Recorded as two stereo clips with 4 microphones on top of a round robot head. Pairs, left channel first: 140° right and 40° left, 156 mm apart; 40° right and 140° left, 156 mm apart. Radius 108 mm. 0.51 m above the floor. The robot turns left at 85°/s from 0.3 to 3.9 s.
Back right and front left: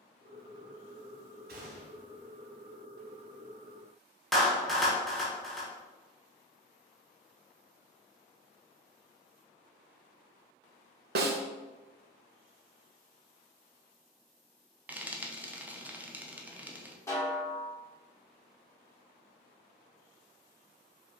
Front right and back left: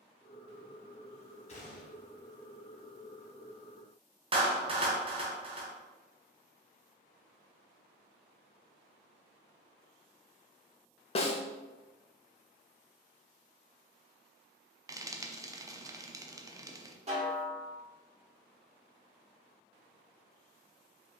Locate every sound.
1.5 s a gunshot: 10° left, 0.9 m; by 2.3 s 55° right, 0.9 m
4.3 s a clap: 130° left, 1.2 m
11.2 s a snare drum: 15° left, 0.6 m
14.9 s frying: 105° left, 0.7 m
17.1 s a snare drum: 155° left, 1.8 m